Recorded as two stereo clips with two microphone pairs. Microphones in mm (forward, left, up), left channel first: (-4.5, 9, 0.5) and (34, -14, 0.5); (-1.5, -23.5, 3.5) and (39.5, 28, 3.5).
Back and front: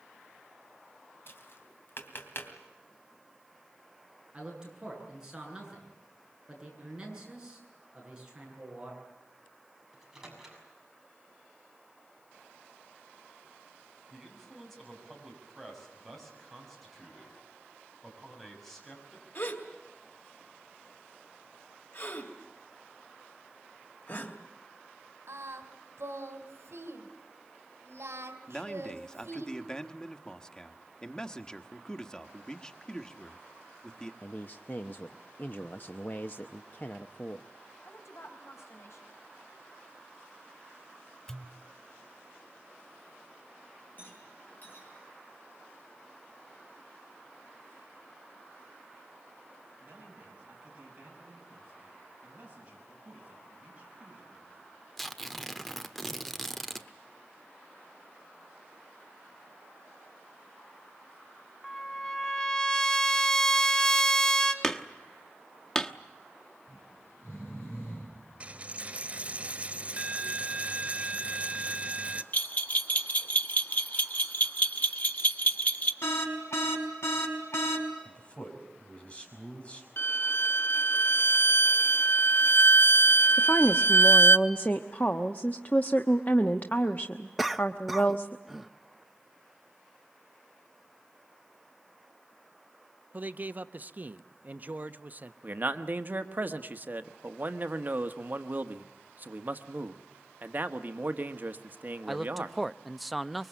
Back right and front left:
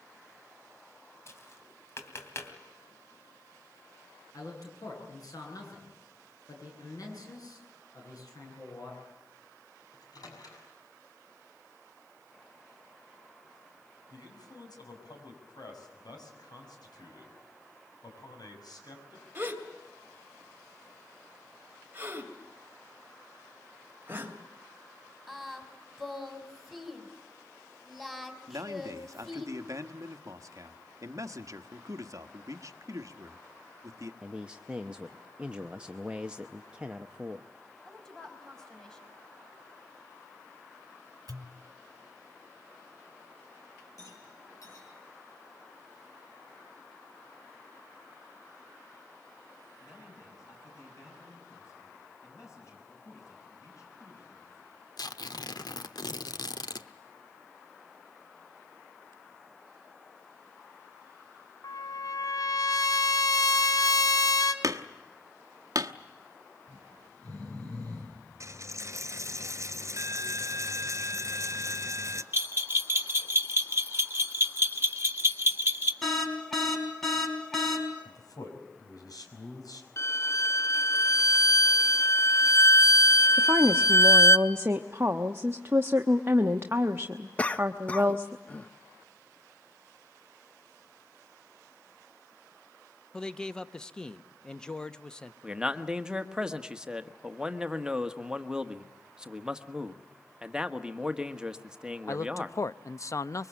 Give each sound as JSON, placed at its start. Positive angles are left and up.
{"t": 1.3, "sound": "tapping", "azimuth_deg": 180, "distance_m": 3.0}
{"t": 4.3, "sound": "a man speaking", "azimuth_deg": -105, "distance_m": 9.0}
{"t": 9.9, "sound": "a microwave", "azimuth_deg": -110, "distance_m": 7.0}
{"t": 14.1, "sound": "a man speaking", "azimuth_deg": -125, "distance_m": 7.0}
{"t": 19.4, "sound": "a gasp", "azimuth_deg": 115, "distance_m": 2.5}
{"t": 25.3, "sound": "singing", "azimuth_deg": -40, "distance_m": 2.5}
{"t": 28.5, "sound": "a man speaking", "azimuth_deg": 75, "distance_m": 1.3}
{"t": 34.2, "sound": "a man speaking", "azimuth_deg": 120, "distance_m": 0.8}
{"t": 37.8, "sound": "a woman speaking", "azimuth_deg": 150, "distance_m": 5.5}
{"t": 41.3, "sound": "a pop", "azimuth_deg": 75, "distance_m": 1.8}
{"t": 44.0, "sound": "a rattle", "azimuth_deg": -165, "distance_m": 9.5}
{"t": 49.8, "sound": "a man speaking", "azimuth_deg": -90, "distance_m": 9.0}
{"t": 55.0, "sound": "tearing paper", "azimuth_deg": -125, "distance_m": 1.1}
{"t": 61.6, "sound": "a trumpet", "azimuth_deg": -135, "distance_m": 1.4}
{"t": 64.6, "sound": "hammering", "azimuth_deg": 75, "distance_m": 1.2}
{"t": 66.7, "sound": "snoring", "azimuth_deg": -175, "distance_m": 9.0}
{"t": 68.4, "sound": "a dropped coin", "azimuth_deg": 25, "distance_m": 1.3}
{"t": 72.3, "sound": "a bell", "azimuth_deg": 100, "distance_m": 1.9}
{"t": 76.0, "sound": "an alarm", "azimuth_deg": 145, "distance_m": 4.5}
{"t": 78.0, "sound": "a man speaking", "azimuth_deg": -150, "distance_m": 5.5}
{"t": 80.0, "sound": "a violin", "azimuth_deg": -175, "distance_m": 0.6}
{"t": 83.4, "sound": "a woman speaking", "azimuth_deg": 100, "distance_m": 1.0}
{"t": 87.4, "sound": "a cough", "azimuth_deg": -110, "distance_m": 0.8}
{"t": 93.1, "sound": "a man speaking", "azimuth_deg": -55, "distance_m": 0.9}
{"t": 95.4, "sound": "a man speaking", "azimuth_deg": -25, "distance_m": 1.3}
{"t": 102.1, "sound": "a man speaking", "azimuth_deg": -120, "distance_m": 0.6}